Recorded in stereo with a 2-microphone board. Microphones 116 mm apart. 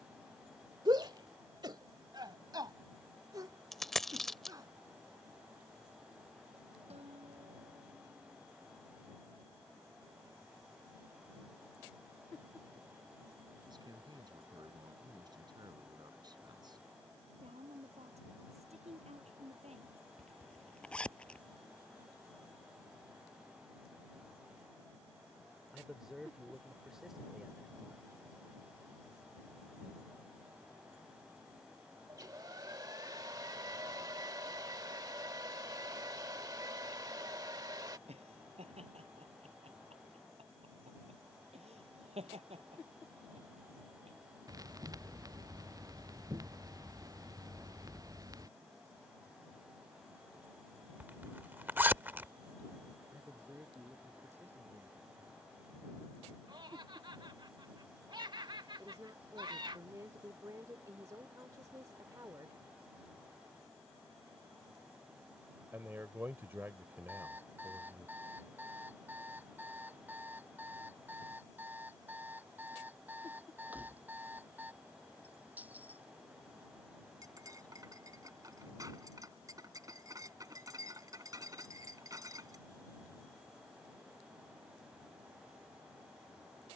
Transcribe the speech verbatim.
I've observed you looking persistently at that. For man to be branded in his own consciousness a coward. And they are going to drag the canal full of you.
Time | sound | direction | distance
0.8 | a shout | 40° right (ahead or behind) | ?
3.7 | a dropped coin | centre (ahead or behind) | ?
6.9 | a guitar | 60° right (ahead or behind) | ?
13.7 | a man speaking | 40° right (ahead or behind) | ?
17.4 | a woman speaking | 70° right (ahead or behind) | ?
20.2 | a zipper | 10° left (ahead or behind) | ?
25.7 | a man speaking | 5° right (ahead or behind) | ?
32.1 | a hair dryer | 35° right (ahead or behind) | ?
38.1 | laughter | 65° right (ahead or behind) | ?
44.5 | a thud | 30° right (ahead or behind) | ?
51.0 | a zipper | 20° right (ahead or behind) | ?
53.1 | a man speaking | 20° right (ahead or behind) | ?
56.5 | laughter | 40° right (ahead or behind) | ?
58.8 | a woman speaking | 30° right (ahead or behind) | ?
65.7 | a man speaking | 20° right (ahead or behind) | ?
67.1 | an alarm clock | 15° right (ahead or behind) | ?
73.7 | keys jangling | 15° right (ahead or behind) | ?
77.2 | cutlery clinking | 30° right (ahead or behind) | ?